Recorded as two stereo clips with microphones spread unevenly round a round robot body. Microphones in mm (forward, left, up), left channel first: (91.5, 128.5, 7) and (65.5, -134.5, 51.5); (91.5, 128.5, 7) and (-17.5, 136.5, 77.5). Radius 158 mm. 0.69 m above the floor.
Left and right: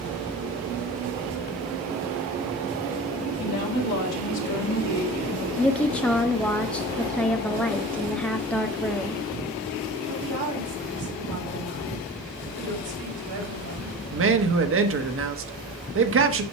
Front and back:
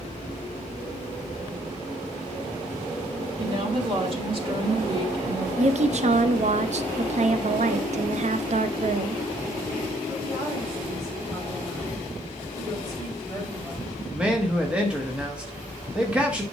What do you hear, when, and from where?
3.4 s a woman speaking: 120° left, 3 m
5.6 s a woman speaking: 145° left, 0.8 m
10.1 s a woman speaking: 105° right, 4 m
14.1 s a man speaking: 70° right, 1.2 m